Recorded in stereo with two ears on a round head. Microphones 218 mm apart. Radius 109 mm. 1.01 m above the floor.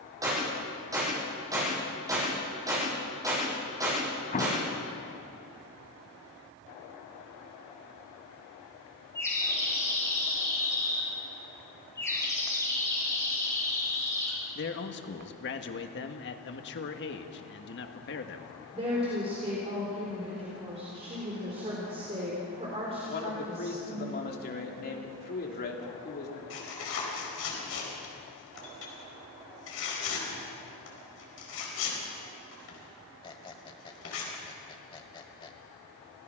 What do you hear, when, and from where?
0.2 s a gunshot: 15° right (ahead or behind), 9.5 m
4.3 s an explosion: 30° left (ahead or behind), 1.7 m
9.2 s a bird: 10° left (ahead or behind), 6.5 m
14.6 s a man speaking: 50° left (ahead or behind), 1.6 m
18.7 s a woman speaking: 25° right (ahead or behind), 4 m
23.1 s a man speaking: 40° left (ahead or behind), 3 m
26.5 s tearing paper: 60° left (ahead or behind), 5 m
33.2 s a squeak: 20° left (ahead or behind), 1.9 m